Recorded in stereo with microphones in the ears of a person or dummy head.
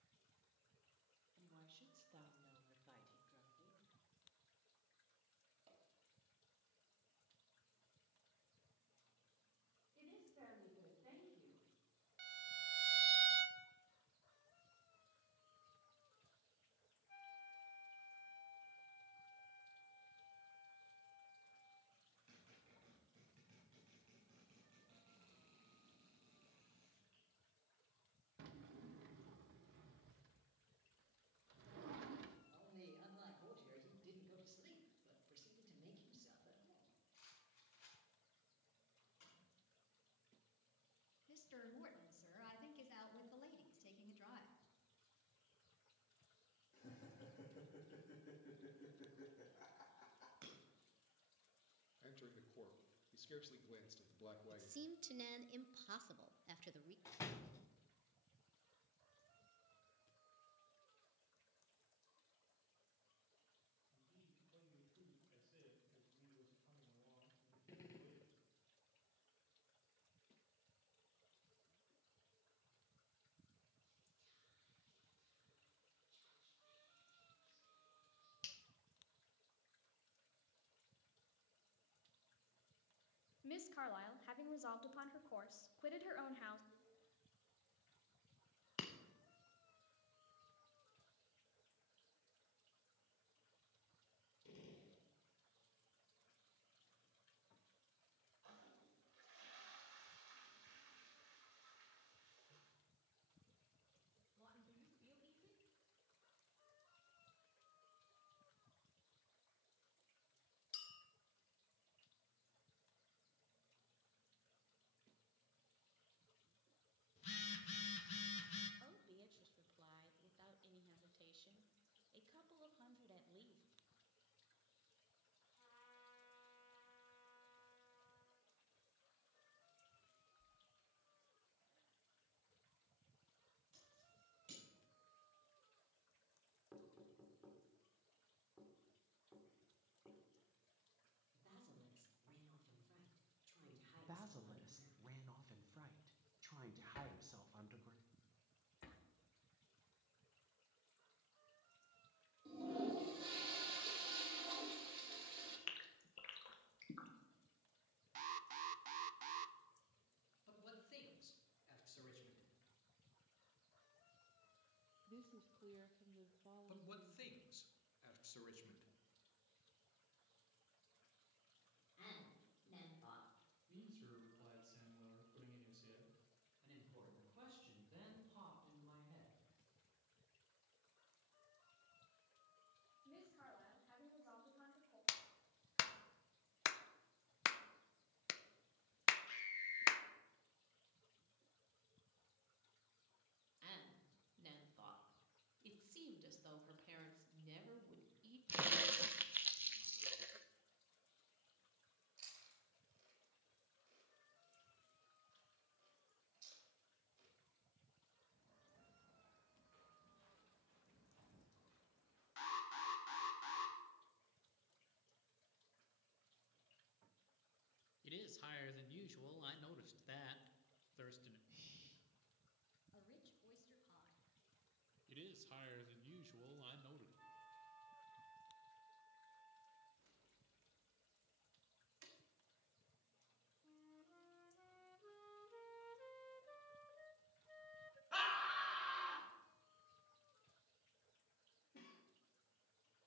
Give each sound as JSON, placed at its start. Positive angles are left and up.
{"t": 1.4, "sound": "a woman speaking", "side_deg": -70, "distance_m": 2.5}
{"t": 5.7, "sound": "a pop", "side_deg": -40, "distance_m": 3.5}
{"t": 9.9, "sound": "a woman speaking", "side_deg": -30, "distance_m": 5.5}
{"t": 12.2, "sound": "a violin", "side_deg": -60, "distance_m": 0.9}
{"t": 17.1, "sound": "a flute", "side_deg": 60, "distance_m": 3.0}
{"t": 21.9, "sound": "a zipper", "side_deg": -35, "distance_m": 6.0}
{"t": 28.4, "sound": "a drawer", "side_deg": -55, "distance_m": 0.7}
{"t": 32.5, "sound": "a man speaking", "side_deg": -55, "distance_m": 3.5}
{"t": 37.1, "sound": "a rattle", "side_deg": 50, "distance_m": 7.0}
{"t": 41.3, "sound": "a woman speaking", "side_deg": 75, "distance_m": 1.9}
{"t": 46.7, "sound": "laughter", "side_deg": 40, "distance_m": 2.5}
{"t": 50.4, "sound": "breaking glass", "side_deg": -60, "distance_m": 4.0}
{"t": 52.0, "sound": "a man speaking", "side_deg": 25, "distance_m": 1.6}
{"t": 54.5, "sound": "a woman speaking", "side_deg": -40, "distance_m": 0.6}
{"t": 57.0, "sound": "a door slam", "side_deg": 10, "distance_m": 0.8}
{"t": 63.9, "sound": "a man speaking", "side_deg": -60, "distance_m": 7.5}
{"t": 67.7, "sound": "a gunshot", "side_deg": 15, "distance_m": 0.6}
{"t": 73.8, "sound": "whispering", "side_deg": -55, "distance_m": 7.5}
{"t": 78.4, "sound": "a finger snap", "side_deg": 15, "distance_m": 1.0}
{"t": 83.4, "sound": "a woman speaking", "side_deg": 65, "distance_m": 0.8}
{"t": 86.7, "sound": "a cowbell", "side_deg": 65, "distance_m": 1.7}
{"t": 88.8, "sound": "breaking glass", "side_deg": 35, "distance_m": 0.6}
{"t": 94.5, "sound": "a gunshot", "side_deg": 70, "distance_m": 2.5}
{"t": 98.4, "sound": "a toilet flushing", "side_deg": -60, "distance_m": 1.7}
{"t": 104.4, "sound": "a woman speaking", "side_deg": -20, "distance_m": 2.5}
{"t": 110.7, "sound": "a clink", "side_deg": 45, "distance_m": 1.5}
{"t": 117.2, "sound": "a phone buzzing", "side_deg": 30, "distance_m": 1.7}
{"t": 118.8, "sound": "a woman speaking", "side_deg": -30, "distance_m": 1.4}
{"t": 125.5, "sound": "a trumpet", "side_deg": 25, "distance_m": 4.0}
{"t": 130.4, "sound": "a whoosh", "side_deg": 20, "distance_m": 1.0}
{"t": 133.7, "sound": "scissors", "side_deg": -35, "distance_m": 6.0}
{"t": 136.7, "sound": "knocking", "side_deg": -5, "distance_m": 2.5}
{"t": 141.3, "sound": "a woman speaking", "side_deg": -70, "distance_m": 3.5}
{"t": 144.0, "sound": "a woman speaking", "side_deg": -15, "distance_m": 1.0}
{"t": 146.9, "sound": "a drawer", "side_deg": 35, "distance_m": 1.1}
{"t": 152.4, "sound": "a toilet flushing", "side_deg": -30, "distance_m": 2.0}
{"t": 155.7, "sound": "a gasp", "side_deg": 70, "distance_m": 1.2}
{"t": 158.2, "sound": "an alarm", "side_deg": -50, "distance_m": 0.5}
{"t": 160.5, "sound": "a man speaking", "side_deg": 70, "distance_m": 3.5}
{"t": 165.1, "sound": "a woman speaking", "side_deg": -20, "distance_m": 0.6}
{"t": 166.7, "sound": "a man speaking", "side_deg": 75, "distance_m": 1.5}
{"t": 172.0, "sound": "a woman speaking", "side_deg": 35, "distance_m": 3.5}
{"t": 173.7, "sound": "a man speaking", "side_deg": -45, "distance_m": 4.0}
{"t": 176.6, "sound": "a man speaking", "side_deg": -35, "distance_m": 6.5}
{"t": 183.1, "sound": "a woman speaking", "side_deg": 0, "distance_m": 3.0}
{"t": 185.1, "sound": "a clap", "side_deg": 65, "distance_m": 0.6}
{"t": 189.3, "sound": "a scream", "side_deg": 75, "distance_m": 2.0}
{"t": 193.6, "sound": "a woman speaking", "side_deg": -55, "distance_m": 1.9}
{"t": 198.5, "sound": "a crack", "side_deg": -10, "distance_m": 0.5}
{"t": 202.2, "sound": "chewing", "side_deg": -55, "distance_m": 4.0}
{"t": 208.3, "sound": "footsteps", "side_deg": -35, "distance_m": 6.5}
{"t": 212.4, "sound": "an alarm", "side_deg": 55, "distance_m": 1.9}
{"t": 218.0, "sound": "a man speaking", "side_deg": 65, "distance_m": 1.0}
{"t": 221.5, "sound": "breathing", "side_deg": -15, "distance_m": 5.0}
{"t": 222.9, "sound": "a woman speaking", "side_deg": 55, "distance_m": 1.7}
{"t": 225.1, "sound": "a man speaking", "side_deg": -40, "distance_m": 1.0}
{"t": 227.2, "sound": "a flute", "side_deg": -10, "distance_m": 1.5}
{"t": 230.0, "sound": "keys jangling", "side_deg": -65, "distance_m": 1.8}
{"t": 233.6, "sound": "a flute", "side_deg": 0, "distance_m": 0.8}
{"t": 238.1, "sound": "a scream", "side_deg": -5, "distance_m": 3.0}
{"t": 241.7, "sound": "a cough", "side_deg": 45, "distance_m": 2.5}